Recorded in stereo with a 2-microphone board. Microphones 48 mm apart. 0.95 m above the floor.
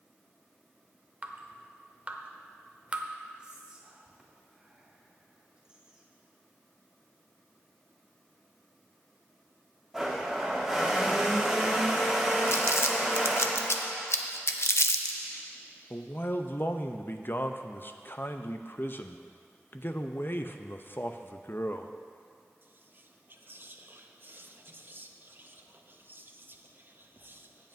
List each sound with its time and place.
1.2 s dripping: 30° right (ahead or behind), 0.7 m
3.4 s whispering: 20° right (ahead or behind), 2.5 m
9.9 s a blender: 5° right (ahead or behind), 1.9 m
12.5 s crumpling: 60° left (ahead or behind), 0.6 m
15.9 s a man speaking: 45° left (ahead or behind), 0.5 m
22.6 s whispering: 45° right (ahead or behind), 0.7 m